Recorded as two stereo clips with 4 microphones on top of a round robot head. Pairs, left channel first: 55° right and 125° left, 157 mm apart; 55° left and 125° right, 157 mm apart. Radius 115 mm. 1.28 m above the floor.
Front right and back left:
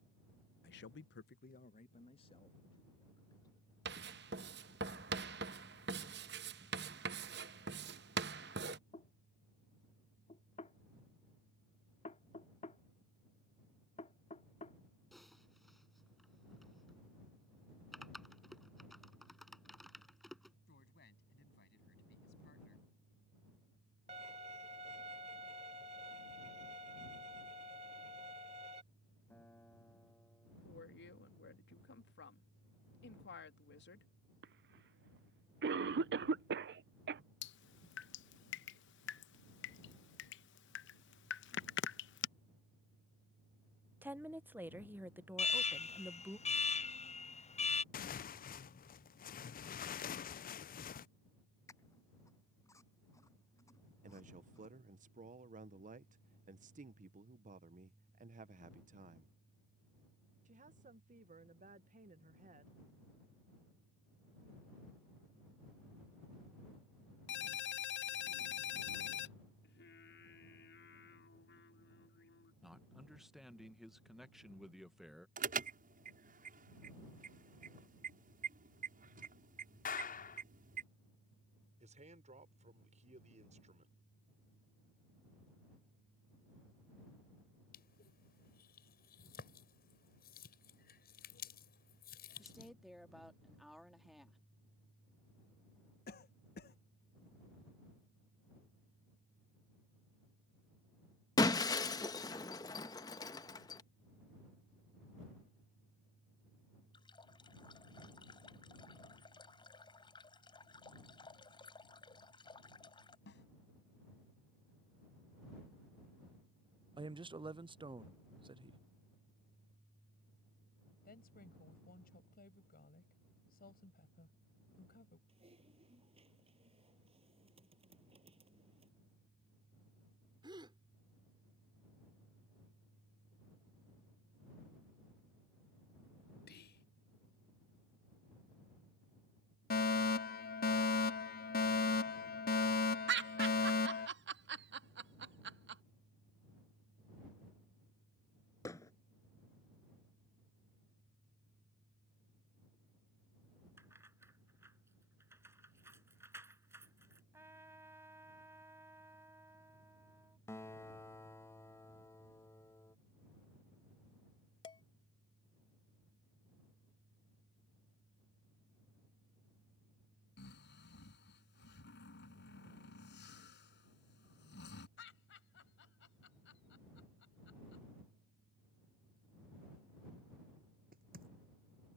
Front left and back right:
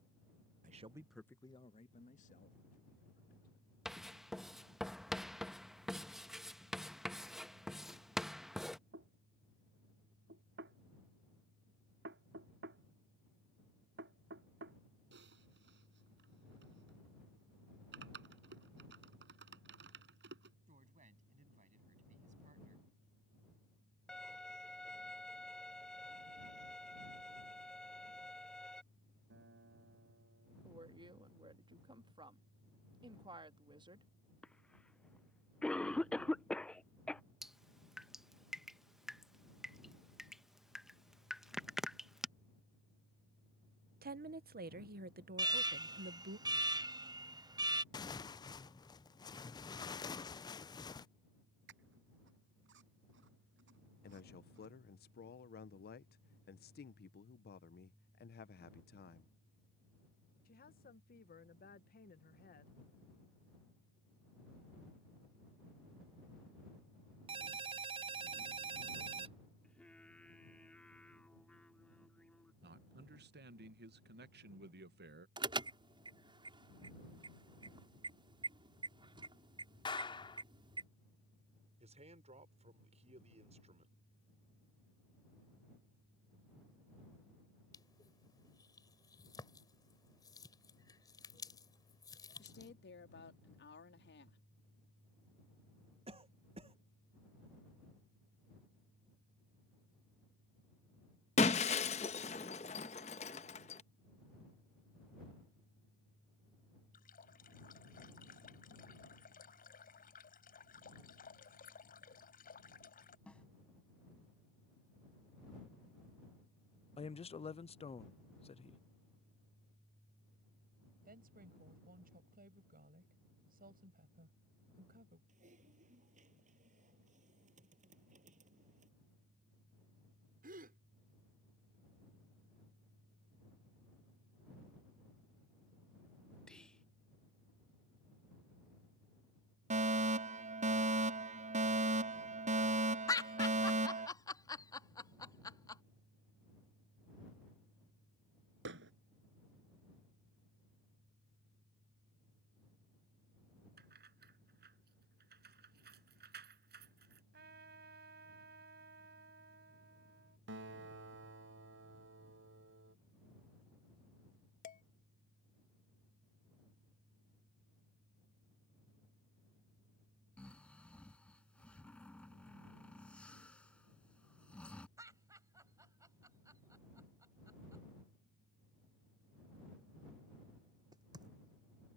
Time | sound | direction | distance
0.6 | a man speaking | 85° right | ?
3.9 | writing | 145° left | ?
8.9 | knocking | 105° right | ?
15.1 | typing on a keyboard | 140° right | ?
20.7 | a woman speaking | 80° right | ?
24.1 | a violin | 135° left | ?
29.3 | a guitar | 135° right | ?
30.6 | a woman speaking | 65° right | ?
34.4 | a cough | 135° left | ?
37.4 | dripping | 40° right | ?
44.0 | a woman speaking | 155° right | ?
45.4 | an alarm | 75° right | ?
47.9 | tearing paper | 15° right | ?
51.7 | a squeak | 125° right | ?
54.0 | a man speaking | 80° left | ?
60.5 | a woman speaking | 85° left | ?
67.3 | a ringtone | 70° right | ?
69.6 | singing | 30° right | ?
72.6 | a man speaking | 145° right | ?
75.4 | an alarm | 170° left | ?
79.8 | a clap | 10° right | ?
81.8 | a man speaking | straight behind | ?
87.7 | crushing | 15° right | ?
92.4 | a woman speaking | 40° left | ?
96.1 | a cough | 75° right | ?
101.4 | breaking glass | 10° left | ?
106.9 | a running tap | 10° left | ?
113.3 | a snare drum | 30° right | ?
117.0 | a man speaking | 85° left | ?
121.0 | a woman speaking | 90° right | ?
125.3 | typing on a keyboard | 175° right | ?
130.4 | a gasp | 165° right | ?
136.5 | whispering | 35° right | ?
139.7 | a fire alarm | 80° right | ?
143.1 | laughter | 125° left | ?
148.7 | hammering | 125° right | ?
153.8 | keys jangling | 155° right | ?
157.3 | a trumpet | 155° right | ?
160.5 | a guitar | 130° right | ?
164.6 | dishes clattering | 10° left | ?
170.4 | snoring | 30° right | ?
175.0 | laughter | 55° right | ?
180.9 | a crack | 165° left | ?